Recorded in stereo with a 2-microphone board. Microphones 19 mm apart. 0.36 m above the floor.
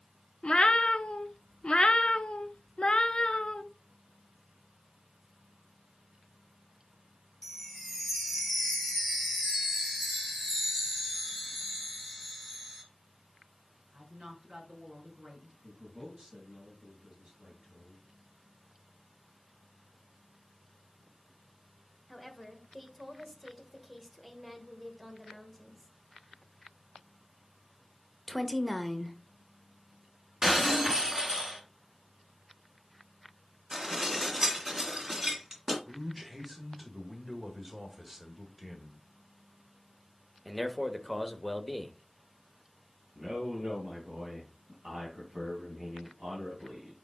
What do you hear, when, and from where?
0.4 s a cat meowing: 65° left (ahead or behind), 0.6 m
7.4 s a chime: 15° right (ahead or behind), 1.8 m
13.9 s a woman speaking: 70° right (ahead or behind), 4 m
15.6 s a man speaking: 75° right (ahead or behind), 5.5 m
22.1 s a woman speaking: 5° right (ahead or behind), 1.6 m
28.3 s a woman speaking: centre (ahead or behind), 0.8 m
30.4 s breaking glass: 50° right (ahead or behind), 2 m
33.7 s dishes clattering: 45° right (ahead or behind), 2 m
35.9 s a man speaking: 25° right (ahead or behind), 1.3 m
40.5 s a man speaking: centre (ahead or behind), 0.9 m
43.1 s a man speaking: 65° right (ahead or behind), 2.5 m